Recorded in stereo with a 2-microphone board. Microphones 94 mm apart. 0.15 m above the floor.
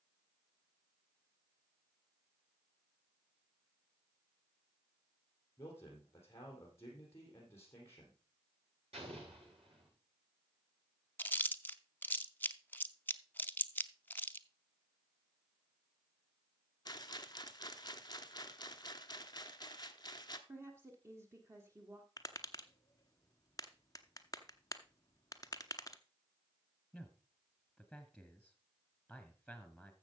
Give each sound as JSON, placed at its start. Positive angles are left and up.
{"t": 5.6, "sound": "a man speaking", "side_deg": 25, "distance_m": 4.0}
{"t": 8.9, "sound": "an explosion", "side_deg": -80, "distance_m": 7.0}
{"t": 11.2, "sound": "chewing", "side_deg": 20, "distance_m": 0.5}
{"t": 16.9, "sound": "a rattle", "side_deg": 45, "distance_m": 0.9}
{"t": 20.5, "sound": "a woman speaking", "side_deg": -25, "distance_m": 1.2}
{"t": 22.2, "sound": "tapping", "side_deg": 35, "distance_m": 0.8}
{"t": 26.9, "sound": "a man speaking", "side_deg": 0, "distance_m": 1.2}